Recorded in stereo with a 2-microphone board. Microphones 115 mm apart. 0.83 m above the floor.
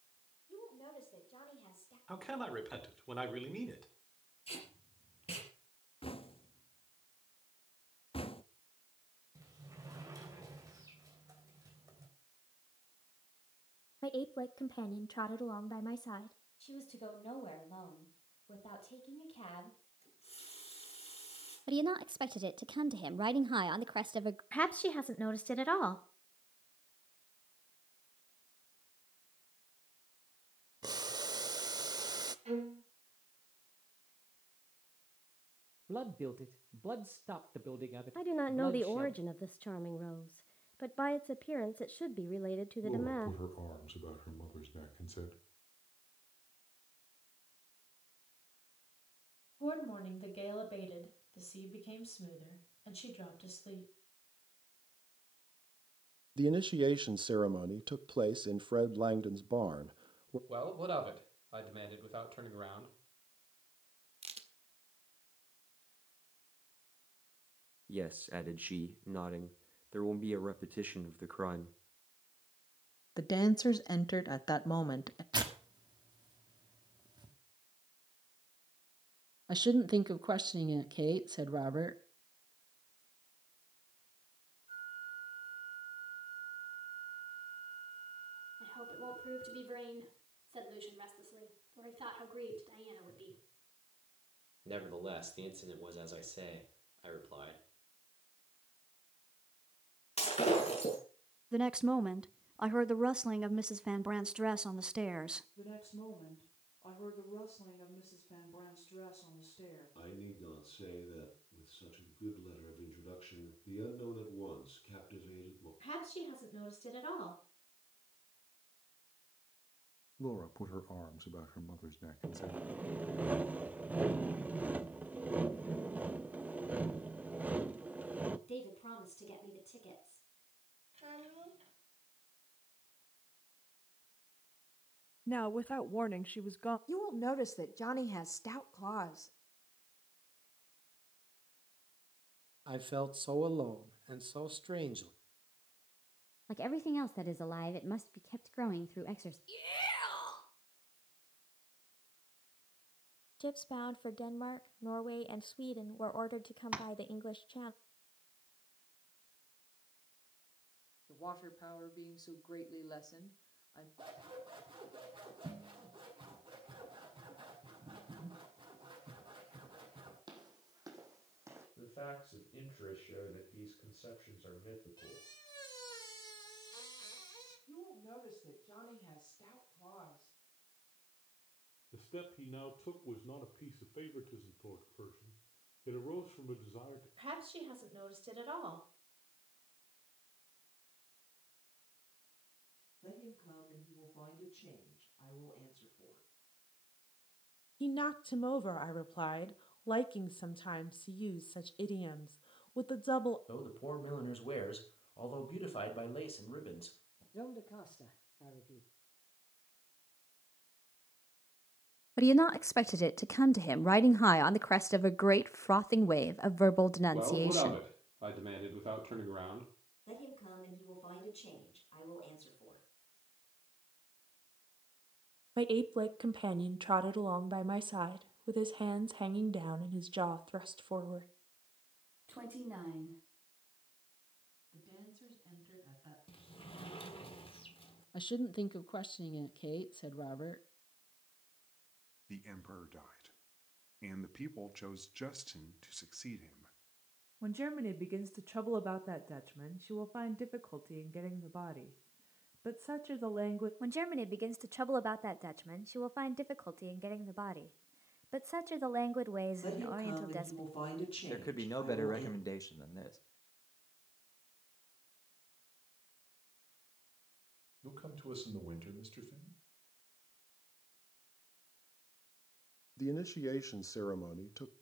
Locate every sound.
0.5 s a woman speaking: 55° left (ahead or behind), 4.5 m; by 2.0 s 60° left (ahead or behind), 5.5 m
2.1 s a man speaking: 5° left (ahead or behind), 3 m
4.5 s tape being pulled: 65° left (ahead or behind), 5 m
6.0 s knocking: 60° left (ahead or behind), 0.6 m
9.3 s a sliding door: 30° right (ahead or behind), 3.5 m
14.0 s a woman speaking: 40° left (ahead or behind), 0.8 m
16.6 s a woman speaking: 70° left (ahead or behind), 5 m
20.0 s a running tap: 75° left (ahead or behind), 8 m
21.7 s a woman speaking: 45° right (ahead or behind), 0.6 m
24.5 s a woman speaking: 15° left (ahead or behind), 0.8 m
30.8 s boiling: 40° right (ahead or behind), 0.7 m
32.5 s a violin: 90° right, 4 m
35.9 s a man speaking: 20° right (ahead or behind), 0.8 m
38.1 s a woman speaking: 15° left (ahead or behind), 0.5 m
42.8 s a man speaking: 70° left (ahead or behind), 3 m
49.6 s a woman speaking: 70° left (ahead or behind), 5 m
56.4 s a man speaking: 50° right (ahead or behind), 0.7 m
60.5 s a man speaking: 55° right (ahead or behind), 3 m
64.2 s a crack: 70° right (ahead or behind), 1.5 m
67.9 s a man speaking: 15° right (ahead or behind), 0.7 m
73.2 s a woman speaking: 35° left (ahead or behind), 0.8 m
75.3 s tearing paper: 45° right (ahead or behind), 1.6 m
79.5 s a woman speaking: 40° right (ahead or behind), 0.9 m
84.7 s a flute: 85° right, 2 m
88.6 s a woman speaking: 60° right (ahead or behind), 6.5 m
94.7 s a man speaking: 65° right (ahead or behind), 3.5 m
100.2 s breaking glass: 80° left, 6 m
101.5 s a woman speaking: 10° right (ahead or behind), 0.7 m
105.6 s a woman speaking: 75° left (ahead or behind), 4 m
110.0 s a man speaking: 70° left (ahead or behind), 8.5 m
115.8 s a woman speaking: 80° left, 8 m
120.2 s a man speaking: 35° left (ahead or behind), 1.0 m
122.2 s sawing: 15° right (ahead or behind), 0.6 m
128.5 s a woman speaking: 80° left, 7 m
130.9 s a child speaking: 80° right, 3.5 m
135.3 s a woman speaking: 15° left (ahead or behind), 0.5 m
136.9 s a woman speaking: 30° left (ahead or behind), 1.0 m
142.7 s a man speaking: 50° right (ahead or behind), 1.0 m
146.5 s a woman speaking: 25° left (ahead or behind), 0.6 m
149.5 s a shout: 45° left (ahead or behind), 3 m
153.4 s a woman speaking: 50° left (ahead or behind), 0.6 m
156.7 s tapping: 15° right (ahead or behind), 1.2 m
161.1 s a woman speaking: 40° left (ahead or behind), 1.9 m
164.0 s scissors: 50° right (ahead or behind), 5.5 m
170.3 s footsteps: 40° right (ahead or behind), 2.5 m; by 171.7 s 25° right (ahead or behind), 2.5 m
171.8 s a man speaking: 60° left (ahead or behind), 5 m
175.0 s a squeak: 40° left (ahead or behind), 2.5 m
177.7 s a woman speaking: 45° left (ahead or behind), 5 m
181.9 s a man speaking: 75° left (ahead or behind), 1.9 m
187.2 s a woman speaking: 60° right (ahead or behind), 4.5 m
193.0 s a woman speaking: 80° left, 6 m
197.8 s a woman speaking: 50° left (ahead or behind), 1.0 m
203.5 s a man speaking: 65° left (ahead or behind), 4 m
207.3 s a man speaking: 40° left (ahead or behind), 1.6 m
212.2 s a woman speaking: 30° left (ahead or behind), 0.5 m
217.1 s a man speaking: 65° right (ahead or behind), 2.5 m
220.1 s a woman speaking: 75° left (ahead or behind), 8 m
225.6 s a woman speaking: 50° right (ahead or behind), 1.1 m
232.3 s a woman speaking: 25° right (ahead or behind), 4.5 m
234.7 s a woman speaking: 40° right (ahead or behind), 6.5 m
236.3 s a sliding door: 55° left (ahead or behind), 1.4 m
238.1 s a woman speaking: 50° left (ahead or behind), 0.6 m
242.3 s a man speaking: centre (ahead or behind), 1.3 m
247.4 s a woman speaking: 25° right (ahead or behind), 0.9 m
253.8 s a woman speaking: 25° right (ahead or behind), 0.7 m
259.6 s a woman speaking: 60° left (ahead or behind), 8 m
261.3 s a man speaking: 35° left (ahead or behind), 1.1 m
267.8 s a man speaking: 70° right (ahead or behind), 4 m
273.0 s a man speaking: 30° left (ahead or behind), 1.0 m